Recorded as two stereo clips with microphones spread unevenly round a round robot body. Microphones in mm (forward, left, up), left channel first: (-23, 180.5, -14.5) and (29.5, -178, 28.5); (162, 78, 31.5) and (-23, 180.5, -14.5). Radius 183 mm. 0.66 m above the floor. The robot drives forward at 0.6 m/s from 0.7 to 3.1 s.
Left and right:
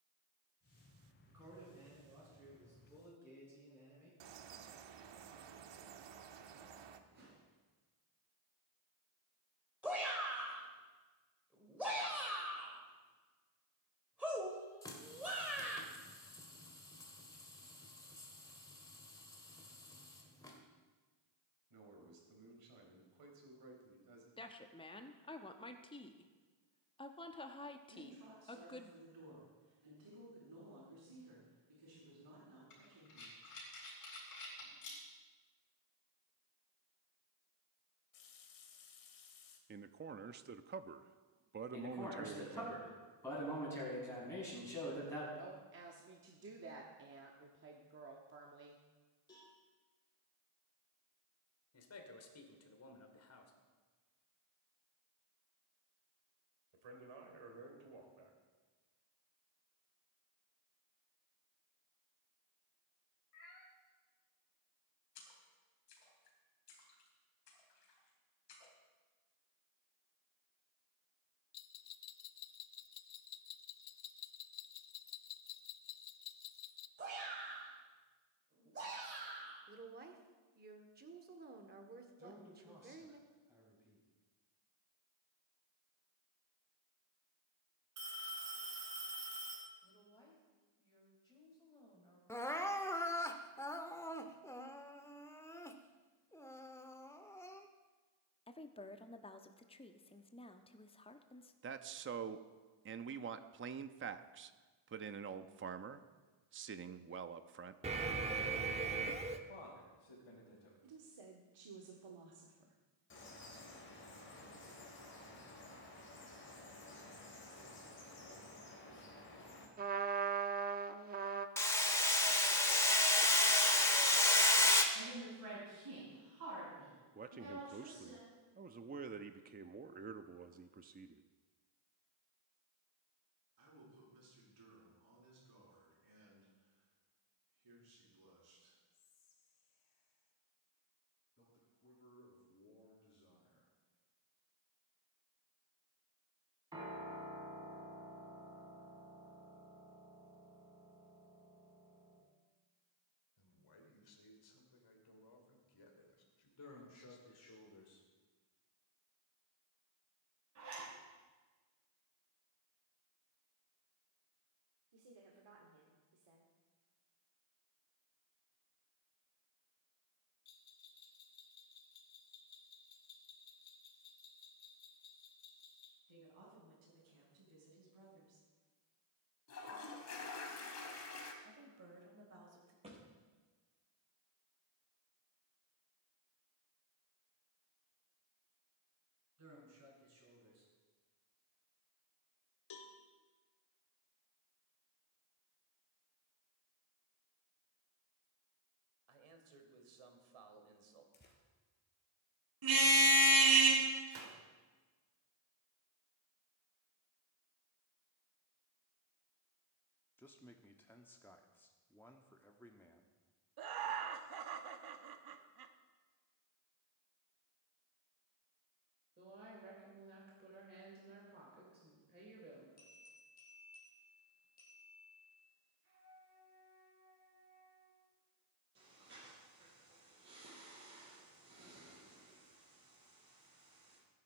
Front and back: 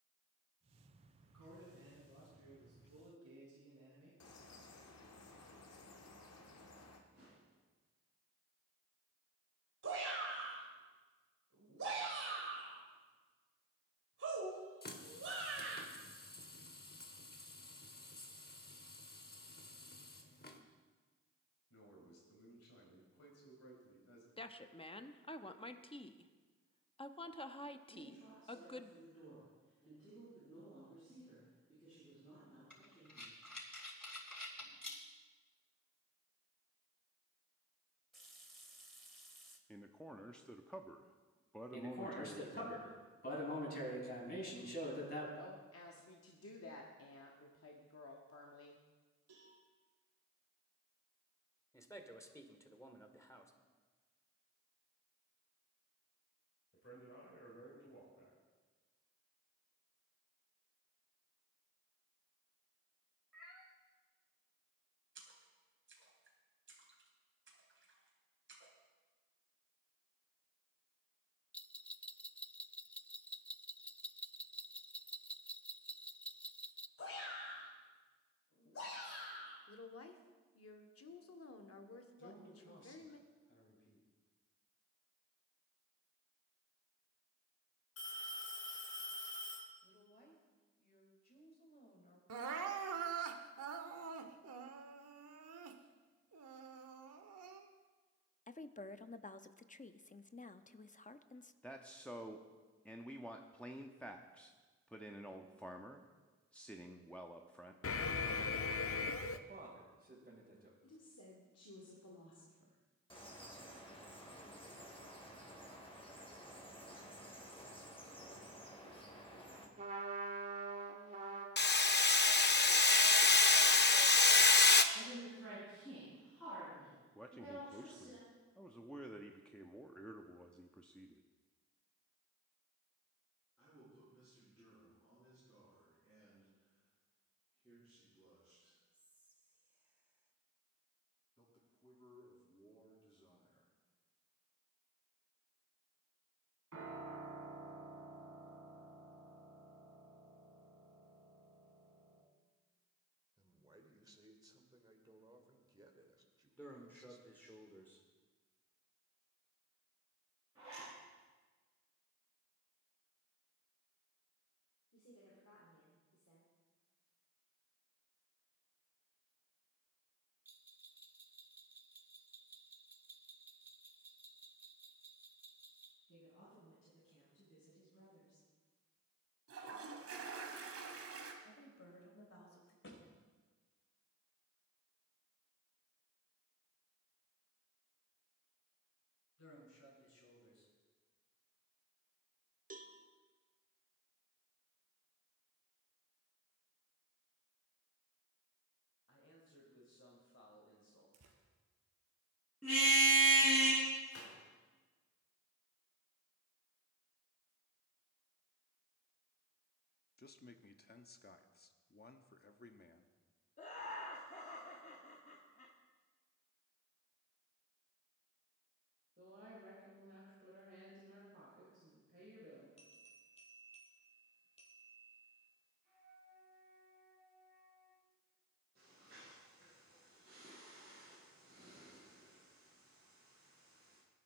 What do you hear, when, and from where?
1.3 s a man speaking: 165° right, 8 m
4.2 s a bird: 60° right, 1.1 m
7.1 s a whoosh: 145° right, 6.5 m
9.8 s a shout: 170° right, 3 m
14.8 s a running tap: 20° left, 1.9 m
21.7 s a man speaking: 45° right, 4 m
24.4 s a woman speaking: 40° left, 1.0 m
27.9 s a woman speaking: 110° right, 7.5 m
32.7 s breathing: 60° left, 7.5 m
38.1 s a running tap: 60° left, 2 m
39.7 s a man speaking: 135° right, 0.6 m
41.7 s a man speaking: 15° left, 6 m
45.4 s a woman speaking: 20° right, 1.4 m
49.3 s a cowbell: straight behind, 5.5 m
51.7 s a man speaking: 50° left, 2 m
56.7 s a man speaking: 90° right, 3.5 m
63.3 s a cat meowing: 60° left, 4 m
65.2 s a splash: 125° left, 3.5 m
71.5 s a bell: 50° left, 0.5 m
77.0 s a shout: 15° right, 5 m
79.7 s a woman speaking: 15° right, 1.6 m
82.2 s a man speaking: 5° left, 4.5 m
88.0 s a phone ringing: 35° right, 6 m
89.8 s a woman speaking: 20° left, 4.5 m
92.3 s crying: straight behind, 0.6 m
98.5 s a woman speaking: 30° left, 0.8 m
101.6 s a man speaking: 130° right, 0.6 m
107.8 s an alarm: 5° right, 0.9 m
109.5 s a man speaking: 100° left, 4 m
110.8 s a woman speaking: 60° right, 1.5 m
113.1 s a bird: 40° left, 3.5 m
119.8 s a trumpet: 150° right, 0.6 m
121.6 s hammering: 15° left, 1.1 m
124.9 s a woman speaking: 115° right, 8.5 m
127.2 s a man speaking: 135° right, 0.6 m
133.6 s a man speaking: 115° right, 8.5 m
138.9 s whispering: 70° left, 2.5 m
141.4 s a man speaking: 40° left, 6 m
146.7 s a piano: 160° right, 2.5 m
153.4 s a man speaking: 85° left, 2.5 m
156.6 s a man speaking: 60° left, 2.5 m
160.6 s a zipper: 130° right, 6 m
164.9 s a woman speaking: 75° right, 2 m
170.4 s a bell: 70° left, 2.5 m
176.1 s a woman speaking: 85° right, 4.5 m
179.5 s a toilet flushing: 150° left, 2 m
181.4 s a woman speaking: 30° right, 3.5 m
182.8 s a thud: 5° right, 5.5 m
189.4 s a man speaking: 35° right, 7 m
192.7 s a cowbell: 105° left, 1.6 m
199.1 s a man speaking: 90° right, 2.5 m
201.1 s tearing paper: 165° left, 2.5 m
202.6 s a car horn: 115° right, 4.5 m
204.1 s a gunshot: 50° right, 3 m
210.2 s a man speaking: 20° left, 1.0 m
213.6 s laughter: 95° right, 1.1 m
219.2 s a woman speaking: 150° right, 3.5 m
222.8 s a bell: 30° left, 5 m
225.8 s a flute: 140° right, 8.5 m
228.8 s breathing: 140° right, 7 m